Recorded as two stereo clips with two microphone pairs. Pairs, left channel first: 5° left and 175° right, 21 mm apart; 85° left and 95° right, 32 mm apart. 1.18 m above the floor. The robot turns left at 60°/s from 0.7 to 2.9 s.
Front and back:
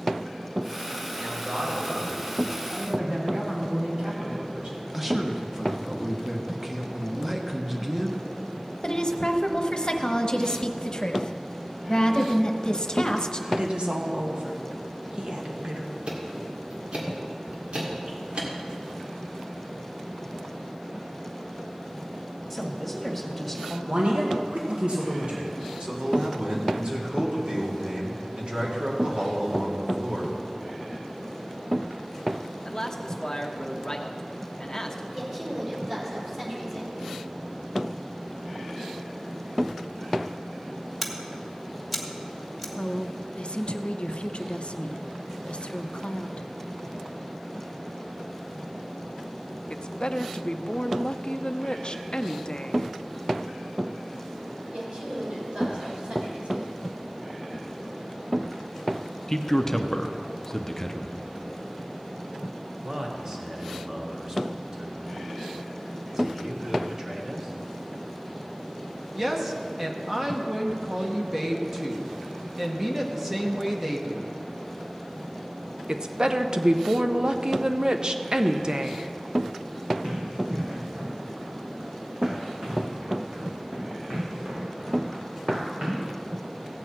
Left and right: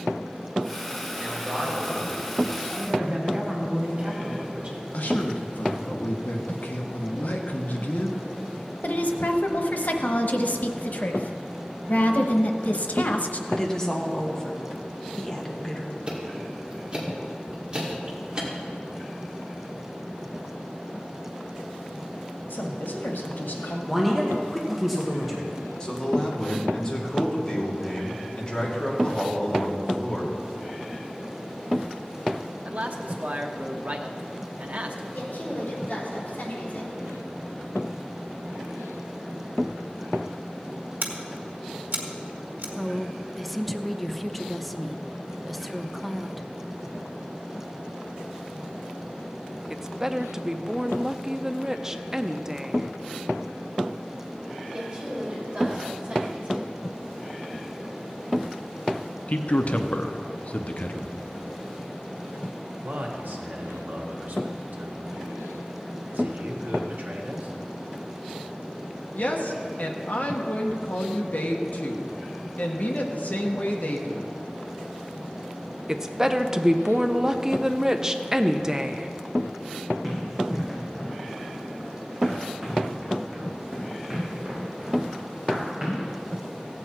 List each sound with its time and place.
1.2 s a man speaking: 120° right, 3 m; by 2.6 s 155° left, 3 m
2.7 s a man speaking: 130° right, 4 m; by 4.8 s 145° right, 4 m
4.9 s a man speaking: 110° left, 1.2 m
8.8 s a woman speaking: 55° left, 1.0 m
13.5 s a woman speaking: 160° left, 1.6 m
16.1 s ticking: 155° right, 2.5 m
22.5 s a woman speaking: 95° left, 2 m
23.9 s a man speaking: straight behind, 1.2 m
25.8 s a man speaking: 150° left, 2.5 m
32.6 s a man speaking: 60° right, 1.1 m
35.1 s a woman speaking: 120° left, 3.5 m
41.0 s scissors: 95° right, 1.6 m
42.8 s a woman speaking: 5° right, 0.5 m
49.7 s a woman speaking: 25° right, 0.5 m
54.7 s a woman speaking: 150° right, 4.5 m
59.3 s a man speaking: 65° left, 0.6 m
62.8 s a man speaking: 115° right, 1.6 m
69.2 s a woman speaking: 115° left, 1.1 m
75.9 s a woman speaking: 155° right, 0.7 m
80.0 s running footsteps: 175° left, 4 m; by 86.0 s 160° right, 8.5 m